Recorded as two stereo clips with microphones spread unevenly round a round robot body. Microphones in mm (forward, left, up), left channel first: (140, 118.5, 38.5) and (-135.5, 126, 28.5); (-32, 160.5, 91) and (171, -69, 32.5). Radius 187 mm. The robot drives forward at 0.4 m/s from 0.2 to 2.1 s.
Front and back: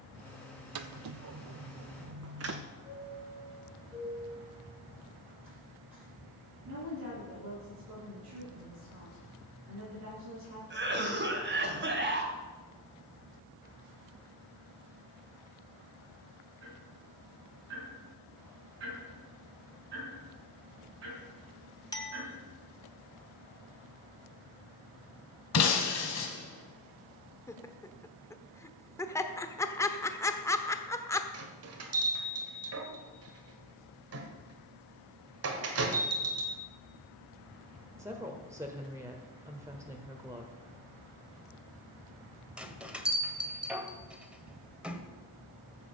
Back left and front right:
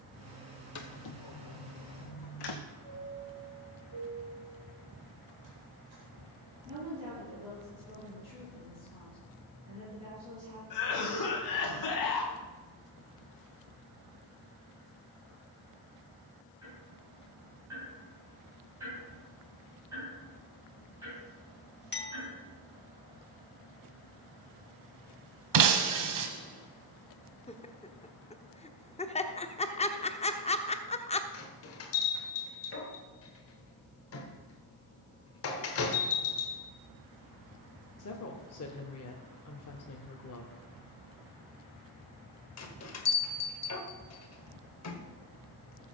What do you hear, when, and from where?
0.8 s footsteps: 175° left, 0.7 m; by 2.6 s 140° left, 1.7 m
2.8 s a chime: 95° right, 5.5 m
6.7 s a woman speaking: 130° right, 7 m
10.7 s a cough: 145° left, 1.9 m
16.6 s ticking: 125° right, 4.5 m
21.9 s a clink: 75° left, 2 m
25.5 s breaking glass: 45° right, 1.4 m
27.5 s laughter: 65° left, 1.2 m
31.3 s a bell: straight behind, 1.5 m
38.0 s a woman speaking: 105° left, 1.3 m
42.6 s a bell: 95° left, 1.6 m